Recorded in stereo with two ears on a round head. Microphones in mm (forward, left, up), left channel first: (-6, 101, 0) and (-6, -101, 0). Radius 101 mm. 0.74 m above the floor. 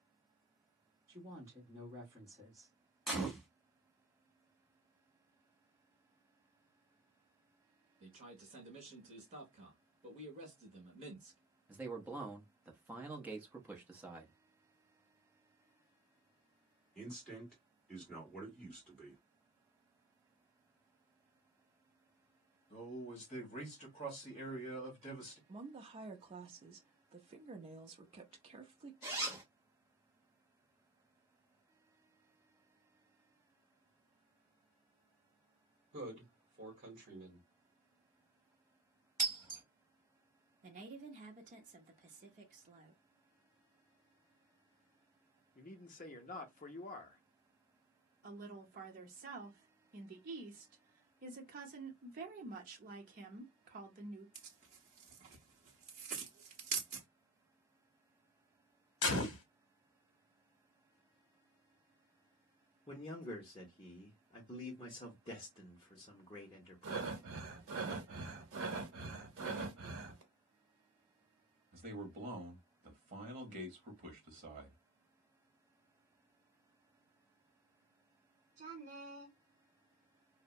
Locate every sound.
1.1 s a woman speaking: 15° right (ahead or behind), 1.1 m
3.1 s a gunshot: centre (ahead or behind), 1.0 m
8.0 s a man speaking: 30° right (ahead or behind), 1.3 m
11.7 s a man speaking: 5° right (ahead or behind), 0.6 m
16.9 s a man speaking: 5° left (ahead or behind), 1.7 m
22.7 s a man speaking: 30° left (ahead or behind), 1.3 m
25.5 s a woman speaking: 25° right (ahead or behind), 0.5 m
29.0 s a zipper: 10° right (ahead or behind), 0.7 m
35.9 s a man speaking: 35° right (ahead or behind), 1.1 m
39.2 s breaking glass: 15° right (ahead or behind), 1.8 m
40.6 s a woman speaking: 35° right (ahead or behind), 0.7 m
45.5 s a man speaking: 35° left (ahead or behind), 0.6 m
48.2 s a woman speaking: 40° right (ahead or behind), 0.8 m
54.4 s tearing paper: 30° right (ahead or behind), 0.8 m
59.0 s a gunshot: 60° left (ahead or behind), 0.8 m
62.9 s a man speaking: 20° left (ahead or behind), 0.7 m
66.8 s breathing: 60° right (ahead or behind), 0.9 m
71.7 s a man speaking: 40° right (ahead or behind), 0.8 m
78.6 s a woman speaking: 35° right (ahead or behind), 1.3 m